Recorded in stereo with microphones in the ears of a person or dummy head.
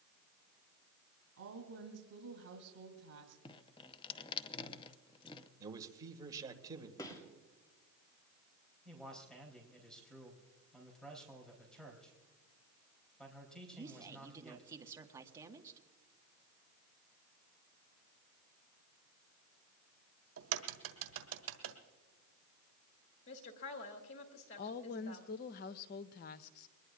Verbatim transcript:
All one's little household tasks. There was feverish activity. He was standing, it is true, on the threshold of a church. But her teaching you was say not you did yet... not see the surplice damaged? Mister Carlyle came up the steps All with one's Isabel. Little household tasks.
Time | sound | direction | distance
1.4 | a woman speaking | 85° right | 3 m
3.5 | dripping | 30° left (ahead or behind) | 0.7 m
5.6 | a man speaking | 20° right (ahead or behind) | 1.8 m
7.0 | a gunshot | 20° left (ahead or behind) | 3 m
8.8 | a man speaking | 5° left (ahead or behind) | 3.5 m
13.7 | a woman speaking | 15° right (ahead or behind) | 1.4 m
20.4 | a crack | 75° right (ahead or behind) | 1.6 m
23.3 | a woman speaking | 60° left (ahead or behind) | 1.9 m
24.6 | a woman speaking | 50° left (ahead or behind) | 0.5 m